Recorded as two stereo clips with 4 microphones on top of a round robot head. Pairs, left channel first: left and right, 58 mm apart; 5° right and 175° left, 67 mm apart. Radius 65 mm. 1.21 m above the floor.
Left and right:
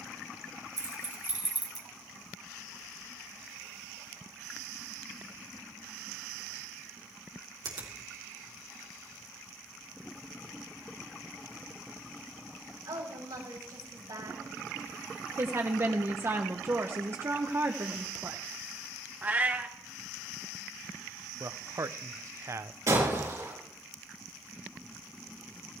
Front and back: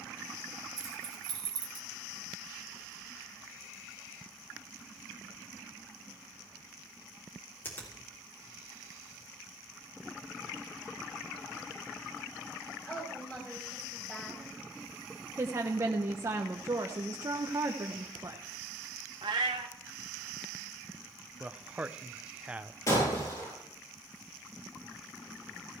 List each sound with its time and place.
0.8 s keys jangling: 135° right, 1.6 m; by 1.9 s 160° right, 1.3 m
7.6 s a finger snap: 70° right, 3 m
12.8 s a woman speaking: 80° right, 7 m
15.4 s a woman speaking: 135° right, 1.0 m
19.2 s a cat meowing: 150° right, 1.0 m
21.4 s a man speaking: 115° right, 0.8 m
22.9 s breaking glass: 50° right, 8.5 m